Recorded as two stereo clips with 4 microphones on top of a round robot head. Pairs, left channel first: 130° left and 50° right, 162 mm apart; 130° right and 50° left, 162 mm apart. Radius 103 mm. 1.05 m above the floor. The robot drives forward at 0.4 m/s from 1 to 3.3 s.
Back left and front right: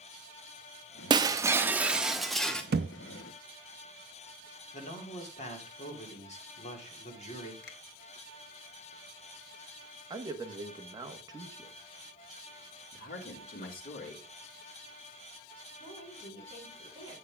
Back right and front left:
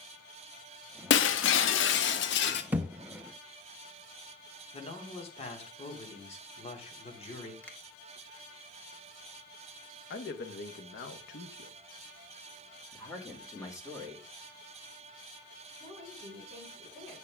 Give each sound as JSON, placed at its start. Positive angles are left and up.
{"t": 1.1, "sound": "breaking glass", "azimuth_deg": -115, "distance_m": 0.7}
{"t": 2.7, "sound": "a thud", "azimuth_deg": -30, "distance_m": 0.5}
{"t": 4.7, "sound": "a man speaking", "azimuth_deg": 180, "distance_m": 2.5}
{"t": 7.6, "sound": "a finger snap", "azimuth_deg": 150, "distance_m": 1.8}
{"t": 10.1, "sound": "a man speaking", "azimuth_deg": -120, "distance_m": 1.4}
{"t": 12.9, "sound": "a man speaking", "azimuth_deg": 160, "distance_m": 2.5}
{"t": 15.8, "sound": "a woman speaking", "azimuth_deg": -110, "distance_m": 8.5}